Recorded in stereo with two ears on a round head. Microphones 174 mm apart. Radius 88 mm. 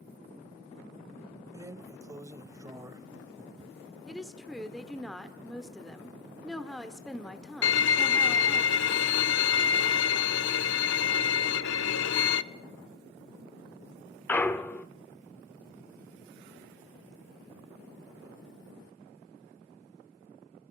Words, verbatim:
And closing the drawer. It is true, they do not, most of them, know how I spend my time, or how I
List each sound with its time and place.
1.5 s a drawer: 15° right (ahead or behind), 0.6 m
4.1 s a woman speaking: centre (ahead or behind), 1.3 m
7.6 s a violin: 65° left (ahead or behind), 0.6 m
14.3 s a clunk: 10° left (ahead or behind), 0.7 m